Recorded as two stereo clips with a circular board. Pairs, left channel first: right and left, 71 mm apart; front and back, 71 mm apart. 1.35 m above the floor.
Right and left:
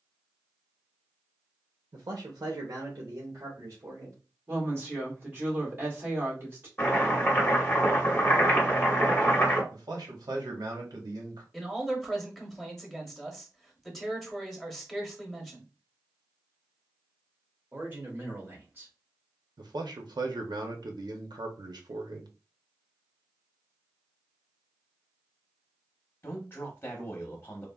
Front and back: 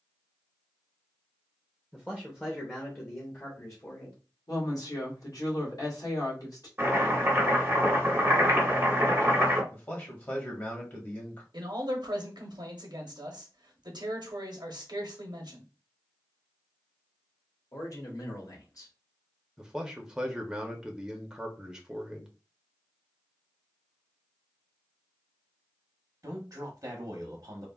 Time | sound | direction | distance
1.9 | a man speaking | 85° left | 0.6 m
4.5 | a woman speaking | 30° left | 1.5 m
6.8 | chopping | 140° right | 1.1 m
9.7 | a man speaking | 65° left | 1.1 m
11.5 | a man speaking | straight behind | 0.8 m
17.7 | a man speaking | 30° left | 1.2 m
19.6 | a man speaking | 100° left | 0.6 m
26.2 | a man speaking | 150° right | 0.8 m